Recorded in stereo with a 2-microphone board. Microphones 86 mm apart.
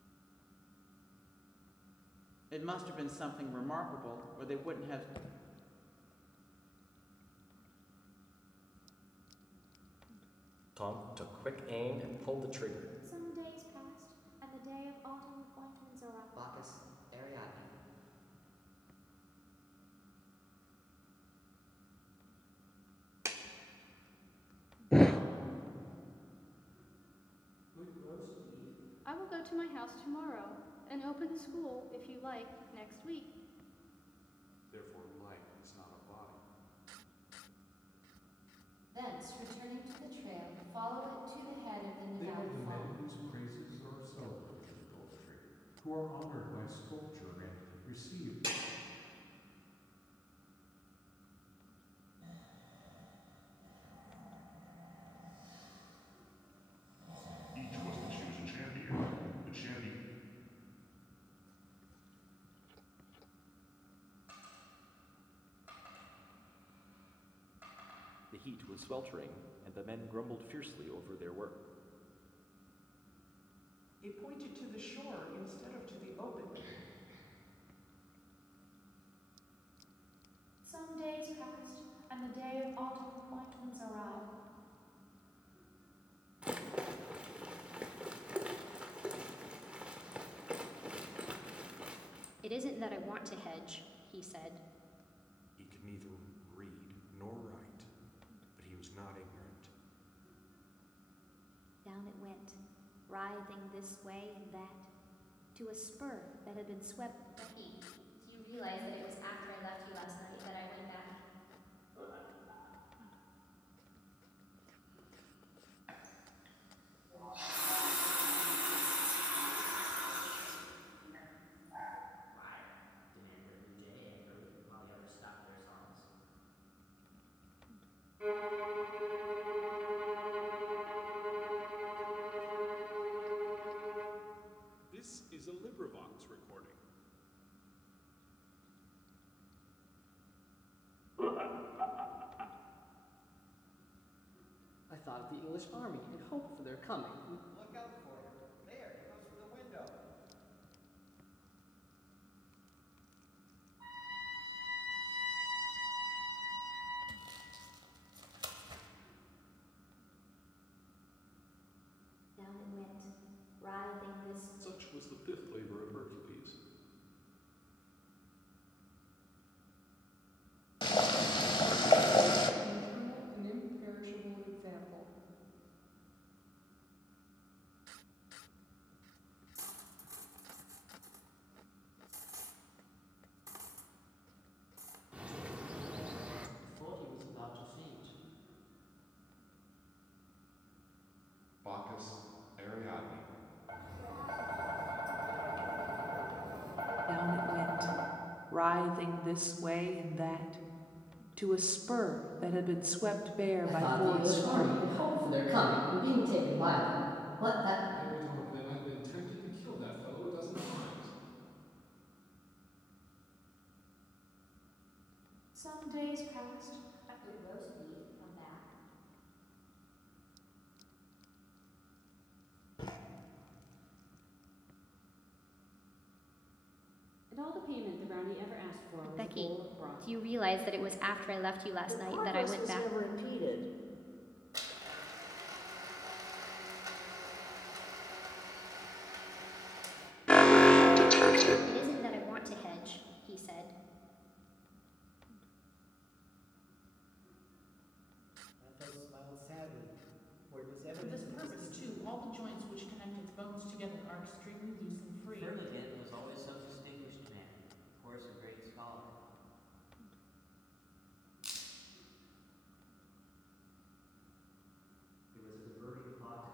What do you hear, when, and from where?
2.5 s a woman speaking: 10° right (ahead or behind), 0.7 m
5.2 s a thud: 75° left (ahead or behind), 0.5 m
10.8 s a man speaking: 10° right (ahead or behind), 1.3 m
13.0 s a woman speaking: 40° right (ahead or behind), 0.9 m
16.4 s a man speaking: 55° right (ahead or behind), 2 m
23.2 s a clap: 35° right (ahead or behind), 1.0 m
24.9 s a thud: 10° left (ahead or behind), 0.7 m
27.7 s a woman speaking: 35° left (ahead or behind), 6.5 m
29.1 s a woman speaking: 15° left (ahead or behind), 0.9 m
34.7 s a man speaking: 35° left (ahead or behind), 1.6 m
38.9 s a woman speaking: 55° right (ahead or behind), 4 m
42.2 s a man speaking: 45° left (ahead or behind), 3 m
48.4 s a clap: 80° right, 5.5 m
52.2 s snoring: 75° right (ahead or behind), 3 m
57.5 s a man speaking: 15° left (ahead or behind), 3.5 m
58.9 s a thud: 30° left (ahead or behind), 1.9 m
64.3 s a dropped coin: 20° right (ahead or behind), 5.5 m
68.3 s a man speaking: 25° right (ahead or behind), 0.8 m
74.0 s a woman speaking: 10° left (ahead or behind), 3 m
76.5 s whispering: 40° right (ahead or behind), 6 m
80.6 s a woman speaking: 20° right (ahead or behind), 3 m
86.4 s a rattle: 15° right (ahead or behind), 0.8 m
92.4 s a woman speaking: 10° right (ahead or behind), 1.0 m
95.6 s a man speaking: centre (ahead or behind), 1.2 m
101.8 s a woman speaking: 15° right (ahead or behind), 0.9 m
107.2 s a woman speaking: 45° left (ahead or behind), 3.5 m
112.0 s laughter: 30° right (ahead or behind), 2.5 m
115.9 s a running tap: 15° right (ahead or behind), 2.5 m
122.3 s a man speaking: 65° left (ahead or behind), 4 m
128.2 s a violin: 15° right (ahead or behind), 1.4 m
134.9 s a man speaking: centre (ahead or behind), 1.0 m
141.2 s laughter: 15° right (ahead or behind), 1.3 m
144.9 s a man speaking: 30° left (ahead or behind), 0.8 m
147.5 s a man speaking: 15° left (ahead or behind), 3 m
153.8 s a trumpet: 55° right (ahead or behind), 4.5 m
157.1 s sawing: 60° right (ahead or behind), 1.1 m
162.4 s a woman speaking: 25° left (ahead or behind), 1.5 m
164.6 s a man speaking: 30° left (ahead or behind), 1.4 m
170.8 s boiling: 75° left (ahead or behind), 1.0 m
172.6 s a woman speaking: 50° right (ahead or behind), 2.5 m
179.6 s cutlery clinking: 40° right (ahead or behind), 0.7 m
185.1 s a bird: 15° right (ahead or behind), 0.8 m
186.6 s a woman speaking: 70° left (ahead or behind), 4 m
191.6 s a man speaking: 20° right (ahead or behind), 3.5 m
193.7 s tapping: 60° right (ahead or behind), 1.8 m
197.1 s a woman speaking: 15° right (ahead or behind), 0.9 m
203.7 s a man speaking: 60° right (ahead or behind), 3.5 m
207.9 s a man speaking: 55° left (ahead or behind), 4 m
210.6 s a snare drum: 20° right (ahead or behind), 5.5 m
215.6 s a woman speaking: 45° right (ahead or behind), 3.5 m
217.2 s a woman speaking: 65° left (ahead or behind), 4 m
222.8 s a door slam: 60° left (ahead or behind), 0.9 m
227.3 s a woman speaking: 45° right (ahead or behind), 0.9 m
229.0 s a woman speaking: 15° right (ahead or behind), 0.7 m
231.9 s a woman speaking: 50° left (ahead or behind), 1.2 m
234.5 s a blender: 45° right (ahead or behind), 1.2 m
240.3 s an alarm: 15° left (ahead or behind), 0.8 m
241.7 s a woman speaking: 15° left (ahead or behind), 1.1 m
248.6 s a man speaking: 25° right (ahead or behind), 2.5 m
251.0 s a woman speaking: 15° left (ahead or behind), 2.5 m
255.2 s a man speaking: 40° right (ahead or behind), 3 m
261.4 s a crack: 5° right (ahead or behind), 3 m
265.3 s a man speaking: 10° right (ahead or behind), 5 m